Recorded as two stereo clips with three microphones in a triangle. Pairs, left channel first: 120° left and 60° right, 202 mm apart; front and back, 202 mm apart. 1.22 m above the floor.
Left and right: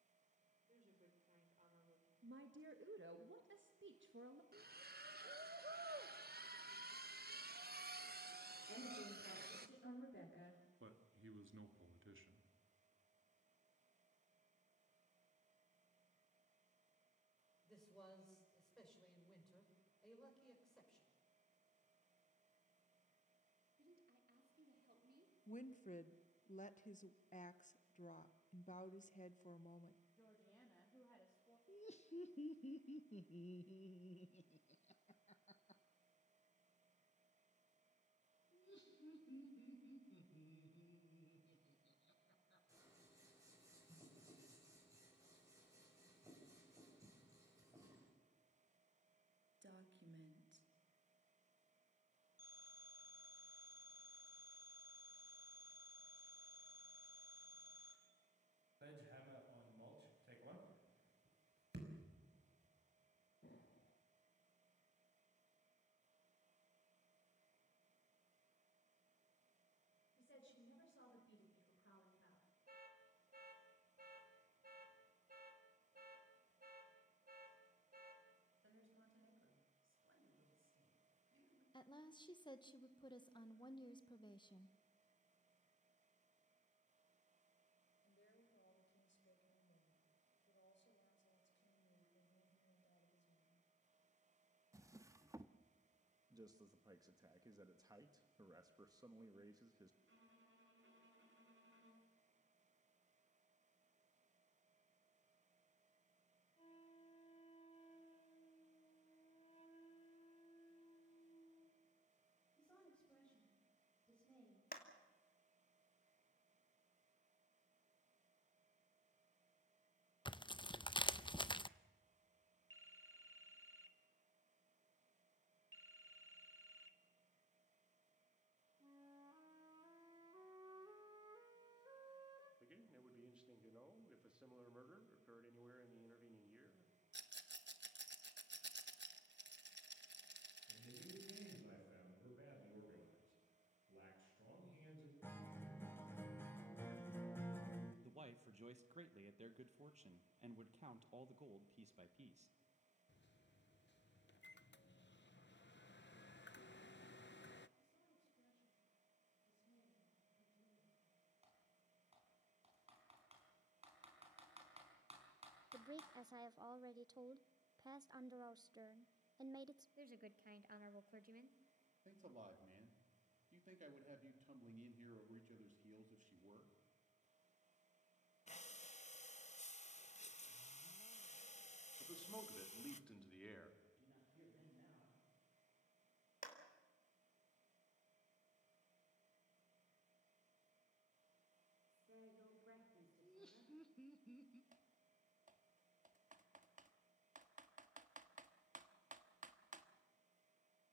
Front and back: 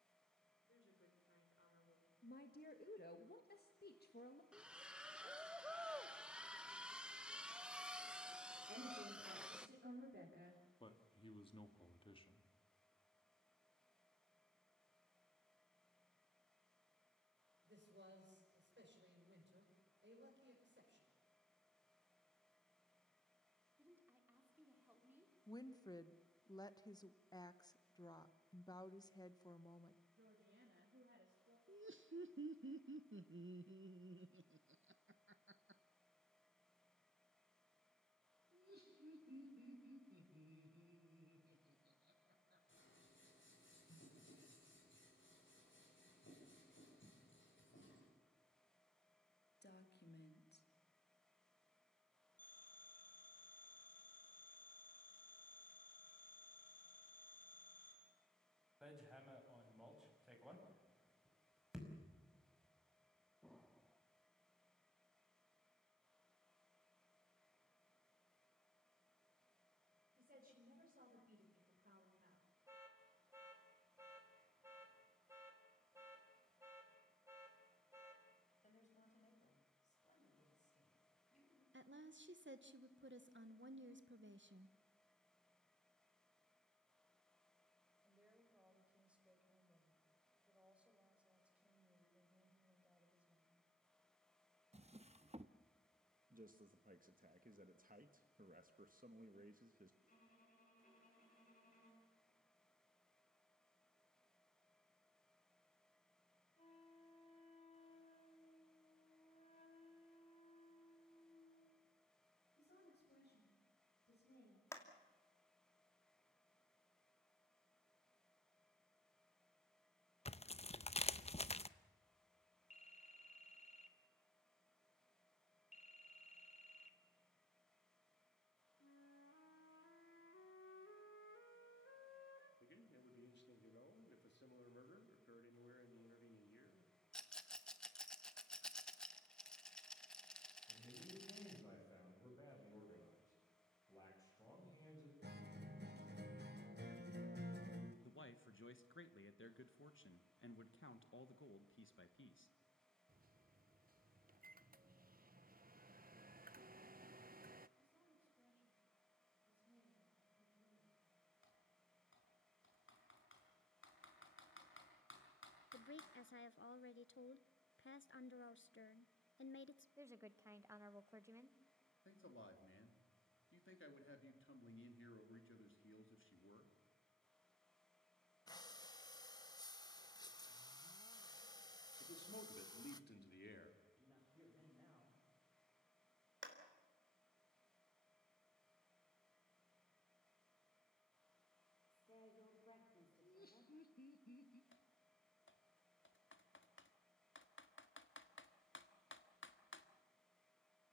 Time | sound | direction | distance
0.7 | a woman speaking | 10° right | 5 m
2.2 | a woman speaking | 40° right | 1.4 m
4.5 | a splash | 95° right | 1.2 m
8.7 | a woman speaking | 150° left | 4 m
10.8 | a man speaking | 65° right | 2 m
17.6 | a man speaking | 155° right | 6.5 m
23.8 | a woman speaking | 100° right | 3.5 m
25.5 | a woman speaking | 70° left | 1.1 m
30.2 | a woman speaking | 165° right | 3 m
31.7 | laughter | 170° left | 0.6 m
38.5 | laughter | 145° left | 5 m
42.7 | scissors | 15° left | 8 m
49.6 | a woman speaking | 35° right | 2 m
52.4 | a phone ringing | 50° left | 10 m
58.8 | hammering | 90° right | 5.5 m
63.4 | an explosion | 90° left | 1.3 m
70.2 | a woman speaking | 135° left | 4.5 m
72.7 | an alarm | 105° right | 4.5 m
78.6 | a woman speaking | 55° right | 6 m
81.7 | a woman speaking | 175° right | 1.2 m
88.0 | a woman speaking | 95° left | 4.5 m
94.7 | a drawer | 130° right | 0.8 m
96.3 | a man speaking | 130° right | 1.2 m
100.0 | a violin | 50° right | 6.5 m
106.6 | a flute | 60° left | 2.5 m
112.6 | a woman speaking | 35° left | 7.5 m
114.7 | a clap | 75° left | 2.5 m
120.2 | tearing paper | 55° left | 0.6 m
122.7 | a phone ringing | 60° right | 1.6 m
128.8 | a flute | 10° left | 2.5 m
132.6 | a man speaking | 25° left | 3 m
137.1 | a rattle | 85° right | 1.4 m
140.7 | a man speaking | 75° right | 8 m
145.2 | a guitar | 165° right | 1.7 m
148.0 | a man speaking | 5° right | 1.2 m
153.1 | a microwave | 140° left | 0.5 m
157.8 | a woman speaking | 85° left | 6 m
161.4 | typing on a keyboard | straight ahead | 5 m
165.7 | a woman speaking | 10° left | 0.6 m
170.0 | a woman speaking | 105° right | 1.1 m
172.1 | a man speaking | 10° right | 2.5 m
178.5 | breathing | 65° left | 0.8 m
182.0 | a man speaking | 35° left | 3 m
183.8 | a man speaking | 100° right | 6.5 m
186.4 | a clap | 165° left | 3 m
191.9 | a woman speaking | 65° right | 3.5 m
193.2 | laughter | 35° left | 1.4 m
194.7 | typing on a keyboard | 10° right | 1.3 m